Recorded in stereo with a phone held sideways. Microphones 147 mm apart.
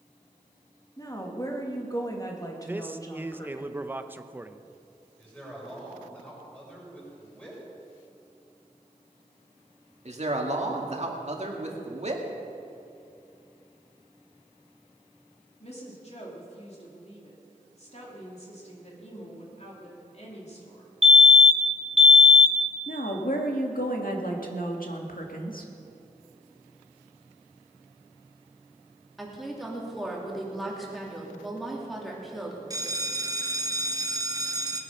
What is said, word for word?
Now, where are you going, I'd like to this know, John This is Kirby. A LibriVox recording. Is there a law without other with whip? Is there a law without other with the whip? Missus Joe refused to believe it, stoutly insisting that Emil would outwit any storm. Now, where are you going, I'd like to know, John Perkins? I played on the floor with a black spaniel while my father appealed.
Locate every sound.
1.0 s a woman speaking: 25° left (ahead or behind), 2 m
2.7 s a man speaking: 15° right (ahead or behind), 0.7 m
5.2 s a man speaking: 10° left (ahead or behind), 6 m
10.1 s a man speaking: 50° right (ahead or behind), 2 m
15.6 s a woman speaking: 50° left (ahead or behind), 3 m
21.0 s a fire alarm: 45° right (ahead or behind), 1.3 m
22.9 s a woman speaking: 75° left (ahead or behind), 1.9 m
29.2 s a woman speaking: centre (ahead or behind), 3 m
32.7 s a bell: 25° right (ahead or behind), 0.8 m